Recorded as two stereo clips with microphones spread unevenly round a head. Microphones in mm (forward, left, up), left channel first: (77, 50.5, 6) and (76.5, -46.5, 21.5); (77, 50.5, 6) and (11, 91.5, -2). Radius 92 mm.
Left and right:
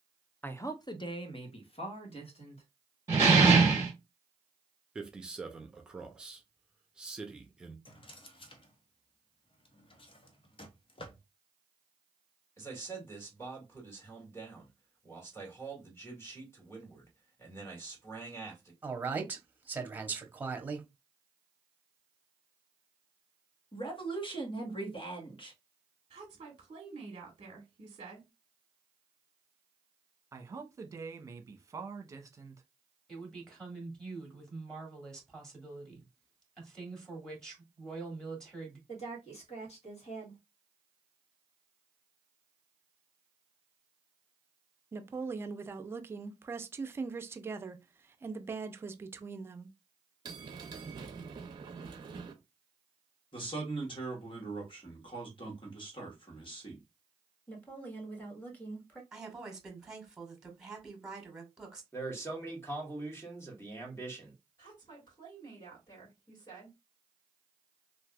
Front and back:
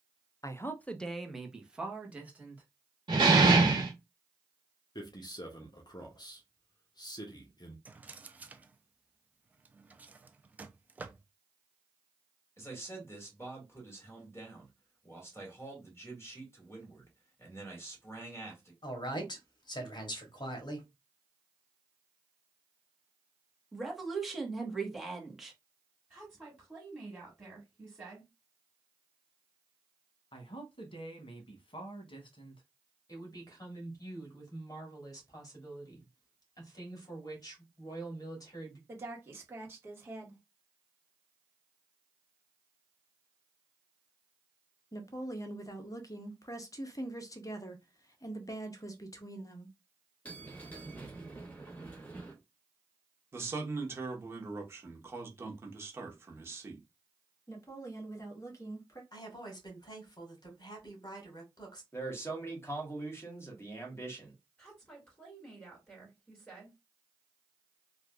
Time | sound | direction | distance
0.4 | a man speaking | 20° left | 0.6 m
3.1 | a door slam | 160° right | 0.8 m
5.0 | a man speaking | 5° right | 0.7 m
7.8 | a drawer | 75° left | 0.5 m
12.6 | a man speaking | 25° left | 2 m
18.8 | a man speaking | 15° right | 1.0 m
23.7 | a woman speaking | 60° left | 1.4 m
26.1 | a woman speaking | 145° right | 1.0 m
30.3 | a man speaking | 30° right | 0.9 m
33.1 | a woman speaking | 5° left | 2 m
38.9 | a woman speaking | 90° left | 1.4 m
44.9 | a woman speaking | 25° right | 0.5 m
50.2 | a bell | 110° right | 0.6 m
53.3 | a man speaking | 100° left | 1.2 m
57.5 | a woman speaking | 15° left | 1.5 m
59.1 | a woman speaking | 5° right | 1.6 m
61.9 | a man speaking | 25° left | 1.6 m
64.6 | a woman speaking | 40° left | 2.5 m